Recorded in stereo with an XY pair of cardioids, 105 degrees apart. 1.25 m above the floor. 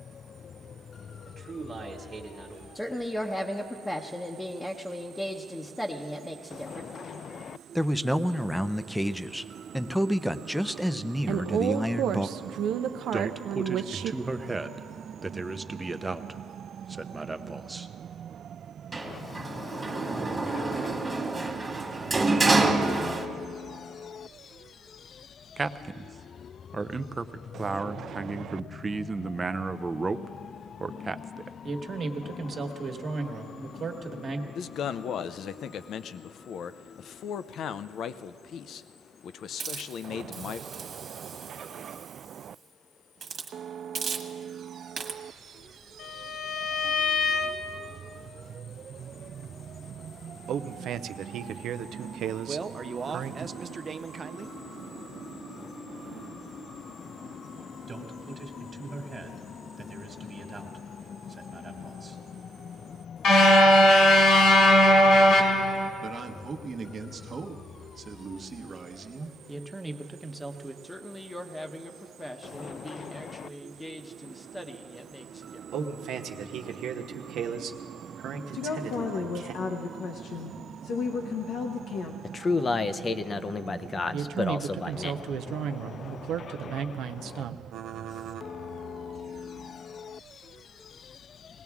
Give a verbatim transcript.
The true lie is hated not only. Certainly your having a profession and being actually engaged in studying it makes a difference. There was no one around the cages, and Toby got just as near An to the iron box. Drew the cart Don't put it into she... her head that there is to be a doubt, said Madame Ponce. Catkins are imperfect flowers hanging from trees in the manner of a rope or cat's dead. The attorney betook himself to his drawing room, the clerk to the magnet. This gun was, as I think I've mentioned before, a four-pound rifled piece, which was specially made to my... Odin fancied that he could hear the two Kaylas... Well, are you off? Asked Mister Damon kindly. Don't put it into her head that there is to be a doubt, said Madame Ponce. But I'm hoping against hope, said Lucy, rising. The attorney betook himself to it. Certainly you're having a profession and being actually engaged in studying it makes a difference. Odin fancied that he could hear the two Kaylas purring contentedly. To go farther was out of the question, so we were compelled to camp. A true lie is hated not only by the gods, the but also by men. The attorney betook himself to his drawing room, the clerk to the magpie and stump.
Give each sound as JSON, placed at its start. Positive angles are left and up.
{"t": 1.2, "sound": "a man speaking", "azimuth_deg": -25, "distance_m": 1.6}
{"t": 2.8, "sound": "a woman speaking", "azimuth_deg": 10, "distance_m": 0.9}
{"t": 7.8, "sound": "a man speaking", "azimuth_deg": 5, "distance_m": 0.6}
{"t": 11.3, "sound": "a woman speaking", "azimuth_deg": -65, "distance_m": 0.7}
{"t": 13.1, "sound": "a man speaking", "azimuth_deg": -15, "distance_m": 0.8}
{"t": 18.9, "sound": "a sliding door", "azimuth_deg": -15, "distance_m": 1.6}
{"t": 25.6, "sound": "a man speaking", "azimuth_deg": -20, "distance_m": 0.5}
{"t": 31.6, "sound": "a man speaking", "azimuth_deg": -40, "distance_m": 1.4}
{"t": 34.5, "sound": "a man speaking", "azimuth_deg": 65, "distance_m": 0.5}
{"t": 39.6, "sound": "a hiss", "azimuth_deg": -50, "distance_m": 1.5}
{"t": 46.0, "sound": "a violin", "azimuth_deg": 70, "distance_m": 2.0}
{"t": 50.5, "sound": "a man speaking", "azimuth_deg": -65, "distance_m": 0.5}
{"t": 52.5, "sound": "a man speaking", "azimuth_deg": -35, "distance_m": 0.5}
{"t": 57.9, "sound": "a man speaking", "azimuth_deg": -25, "distance_m": 1.7}
{"t": 63.2, "sound": "a car horn", "azimuth_deg": 70, "distance_m": 2.0}
{"t": 66.0, "sound": "a man speaking", "azimuth_deg": -35, "distance_m": 1.1}
{"t": 69.5, "sound": "a man speaking", "azimuth_deg": -10, "distance_m": 1.0}
{"t": 70.8, "sound": "a woman speaking", "azimuth_deg": 15, "distance_m": 0.9}
{"t": 75.7, "sound": "a man speaking", "azimuth_deg": -70, "distance_m": 1.2}
{"t": 78.5, "sound": "a woman speaking", "azimuth_deg": 70, "distance_m": 0.9}
{"t": 82.2, "sound": "a man speaking", "azimuth_deg": 35, "distance_m": 0.5}
{"t": 84.1, "sound": "a man speaking", "azimuth_deg": -70, "distance_m": 0.5}
{"t": 87.7, "sound": "typing on a keyboard", "azimuth_deg": -70, "distance_m": 0.6}